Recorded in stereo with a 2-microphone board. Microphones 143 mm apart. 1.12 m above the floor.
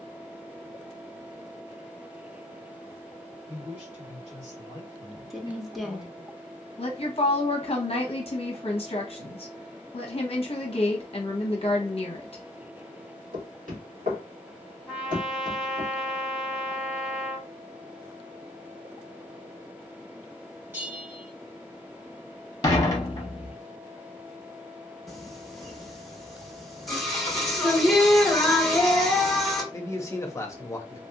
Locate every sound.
3.5 s a woman speaking: 55° right (ahead or behind), 2.5 m
5.3 s a woman speaking: centre (ahead or behind), 0.6 m
6.8 s a woman speaking: 45° left (ahead or behind), 0.7 m
13.3 s knocking: 85° right, 1.8 m
14.9 s a trumpet: 5° right (ahead or behind), 1.4 m
20.7 s a bell: 20° right (ahead or behind), 1.4 m
22.6 s dishes clattering: 30° left (ahead or behind), 0.9 m
25.1 s singing: centre (ahead or behind), 1.2 m
29.7 s a man speaking: 20° left (ahead or behind), 0.7 m